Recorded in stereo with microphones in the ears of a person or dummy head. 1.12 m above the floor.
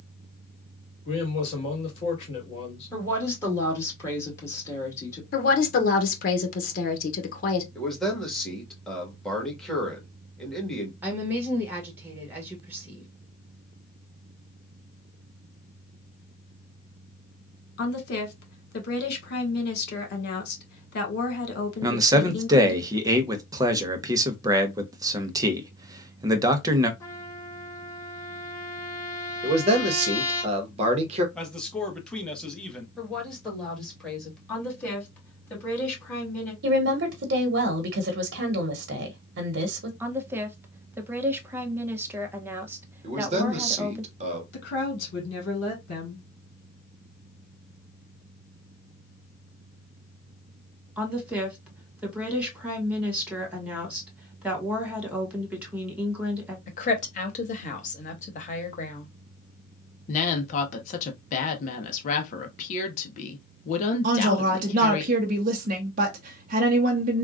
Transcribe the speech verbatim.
Graham was among the fortunate ones. For what is the loudest praise of posterity to For what is the loudest praise of posterity to the quiet? It was then the seat of Barney Curran, an Indian. I am amazingly agitated, as you perceive. On the fifth, the British Prime Minister announced that war had opened. On the seventh day, he ate with pleasure a piece of bread with some tea, and the doctor no- It was then the seat of Barney Curran. As the score between us is even. For what is the loudest praise of... On the fifth, the British Prime Minister... He remembered the day well because it was Candlemas Day, and this was... On the fifth, the British Prime Minister announced it was that then war the had seat opened. Of... The crowds would never let them. On the fifth, the British Prime Minister announced that war had opened between England and... I crept out of the house and up to the higher ground. Nan thought that such a bad man as Raffer appeared to be would undoubtedly Enjolras did not carry... appear to be listening, but had anyone been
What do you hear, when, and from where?
1.1 s a man speaking: 40° left (ahead or behind), 2 m
2.9 s a woman speaking: 20° left (ahead or behind), 2 m
5.3 s a woman speaking: 50° left (ahead or behind), 1.0 m
7.8 s a man speaking: centre (ahead or behind), 1.4 m
11.0 s a woman speaking: 10° right (ahead or behind), 1.1 m
17.8 s a woman speaking: 60° left (ahead or behind), 1.3 m
21.8 s a man speaking: 20° right (ahead or behind), 0.6 m
27.0 s a trumpet: 15° left (ahead or behind), 1.4 m
29.4 s a man speaking: 35° right (ahead or behind), 0.9 m
31.4 s a man speaking: 5° left (ahead or behind), 0.9 m
33.0 s a woman speaking: 5° left (ahead or behind), 1.6 m
34.5 s a woman speaking: 10° left (ahead or behind), 2.5 m
36.6 s a woman speaking: 75° right (ahead or behind), 1.0 m
40.0 s a woman speaking: 10° right (ahead or behind), 0.7 m
43.0 s a man speaking: 35° right (ahead or behind), 1.2 m
44.5 s a woman speaking: 55° left (ahead or behind), 1.6 m
51.0 s a woman speaking: 5° right (ahead or behind), 1.6 m
56.7 s a woman speaking: 40° left (ahead or behind), 0.9 m
60.1 s a woman speaking: 45° left (ahead or behind), 0.6 m
64.0 s a woman speaking: 45° right (ahead or behind), 0.7 m